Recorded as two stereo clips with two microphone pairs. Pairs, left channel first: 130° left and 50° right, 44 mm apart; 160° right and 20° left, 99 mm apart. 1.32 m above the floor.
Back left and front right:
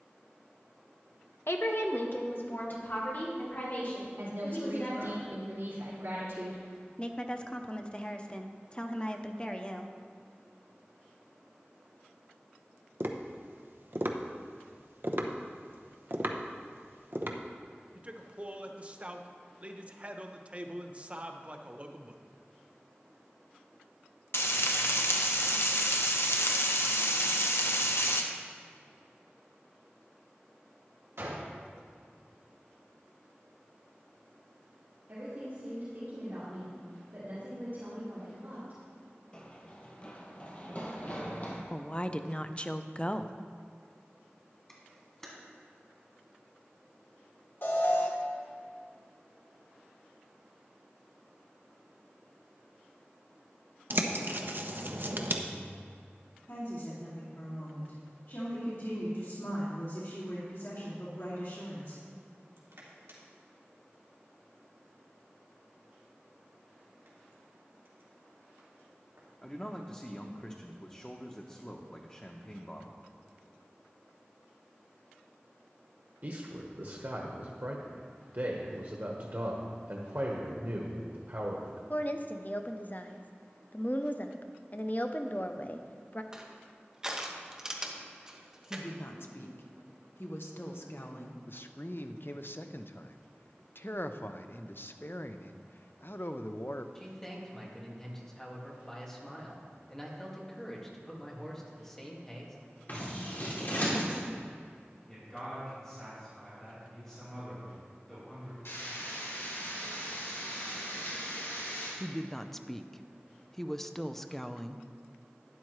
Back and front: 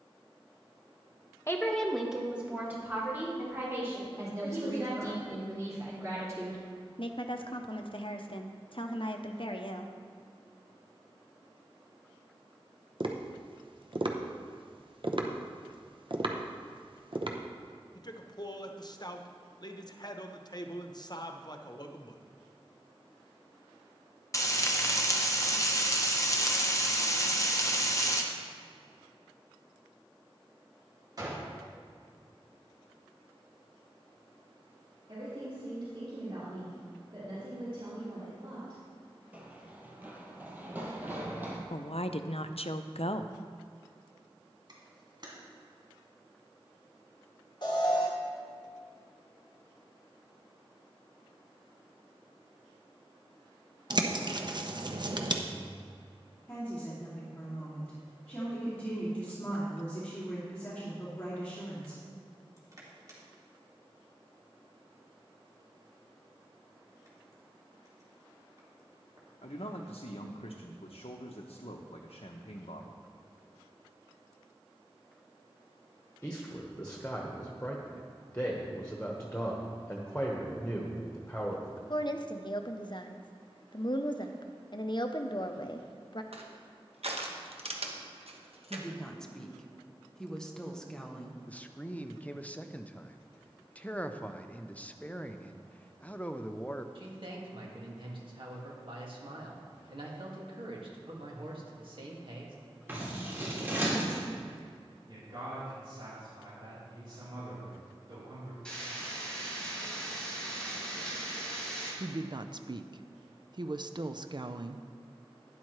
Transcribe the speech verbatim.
Abraham Lincoln was born to poverty and privation, as though but he was breathed not for. deep in relief and gratitude. Make my best compliments to Harriston. Tell him I have been very ill. He took a pull at the stout, laid his head on the table, and sobbed like a log of wood. Everything seemed thinking about me, but nothing would tell me what it thought. Well, why did not Jill go? Pansy said nothing for a moment. She only continued to smile as if she were in possession of a bright assurance. I do not like to see young Christians with shoulders that slope like a champagne bottle. Eastward, the sky was brightening. Day was about to dawn, and Quieter knew the power of it. For an instant, he opened his eyes. The moon was up, and in the open doorway... He did not speak. He was still scowling. The scream came a second time, terrified and despairing, and out over the water. She thanked my good intentions, however, by a smile, and I felt encouraged to put my horse to the same pace. Yet God can satisfy that need some other way, the wonderful. He did not speak. He was still scowling.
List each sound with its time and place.
1.5 s a woman speaking: 135° left, 0.9 m; by 5.2 s 80° left, 6.5 m
4.2 s a woman speaking: 35° right, 2.5 m
7.0 s a woman speaking: 175° right, 0.7 m
13.0 s tapping: 15° right, 0.8 m
17.9 s a man speaking: 115° right, 0.8 m
24.3 s frying: 140° left, 1.0 m
31.2 s a gunshot: 30° right, 2 m
35.1 s a woman speaking: 15° right, 4 m
39.3 s running footsteps: 80° left, 1.5 m; by 41.6 s 85° left, 2.5 m
41.7 s a woman speaking: 175° right, 0.5 m
44.7 s a camera shutter: 50° left, 2.5 m
47.6 s an alarm: 155° left, 1.3 m
53.9 s a bird: 20° right, 0.8 m
56.5 s a woman speaking: 125° left, 2.5 m
62.6 s crushing: 35° right, 2.5 m
69.4 s a man speaking: 170° right, 0.7 m
76.2 s a man speaking: 85° right, 1.1 m
81.9 s a woman speaking: 165° left, 0.7 m
86.3 s crushing: 25° left, 1.1 m
88.7 s a woman speaking: 115° left, 1.2 m
91.5 s a man speaking: 125° left, 0.6 m
97.0 s a man speaking: 50° left, 2 m
102.9 s scissors: 85° left, 2.5 m
105.1 s a man speaking: 50° left, 3.5 m
108.7 s frying: 115° left, 4.5 m
112.0 s a woman speaking: 50° left, 0.5 m